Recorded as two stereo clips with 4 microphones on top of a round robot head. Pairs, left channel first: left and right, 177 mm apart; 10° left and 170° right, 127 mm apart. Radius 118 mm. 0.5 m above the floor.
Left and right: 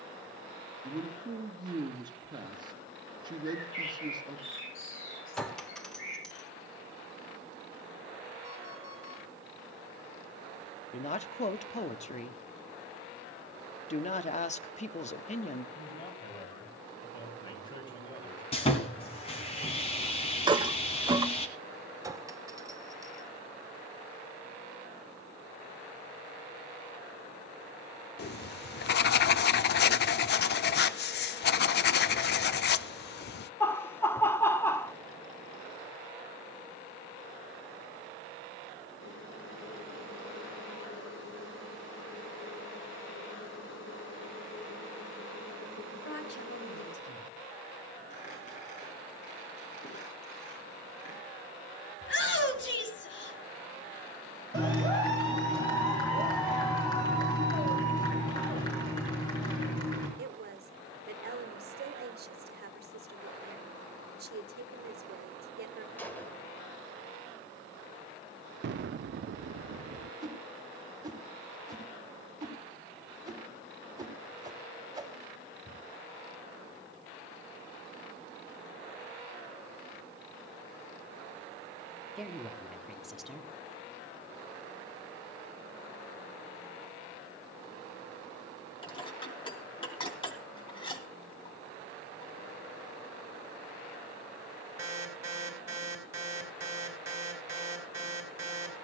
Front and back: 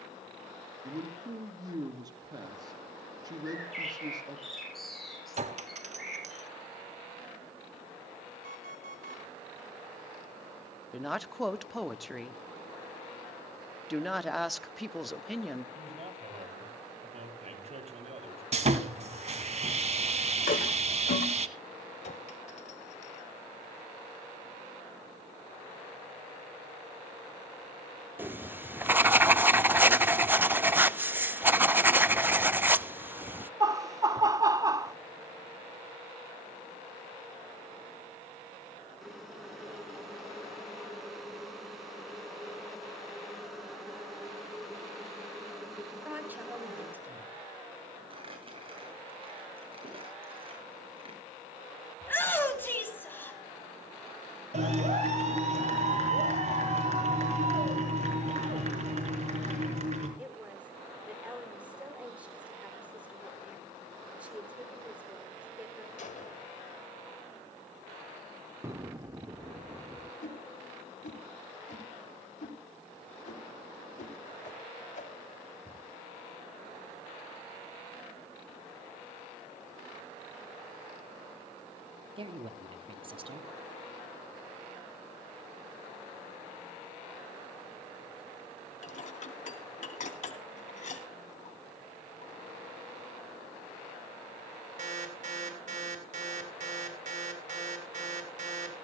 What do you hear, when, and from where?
0.8 s a man speaking: 140° right, 1.5 m
3.5 s a bird: 95° left, 9 m
5.4 s a clink: 175° left, 1.1 m
8.4 s an alarm clock: 165° right, 3.5 m
10.9 s a woman speaking: 100° left, 0.9 m
15.8 s a man speaking: 155° left, 3.5 m
18.5 s sawing: 155° left, 1.4 m
20.5 s a toilet flushing: 25° right, 0.8 m
22.0 s a clink: 20° right, 0.9 m
28.2 s writing: 115° left, 0.5 m
33.6 s laughter: 155° left, 0.8 m
39.0 s boiling: 100° left, 4.5 m
46.0 s a woman speaking: 115° left, 4.5 m
48.1 s crumpling: 145° left, 8 m
52.0 s a shout: 80° left, 4 m
54.5 s a clap: 160° left, 5.5 m
60.2 s a woman speaking: 90° right, 1.4 m
66.0 s a gunshot: 10° left, 2 m
68.6 s an explosion: 100° right, 0.5 m
70.2 s a whoosh: 20° right, 2 m
75.7 s a cupboard door: 90° left, 6 m
82.2 s a woman speaking: 175° right, 1.1 m
88.8 s dishes clattering: 30° left, 3.5 m
94.8 s an alarm: 165° right, 4 m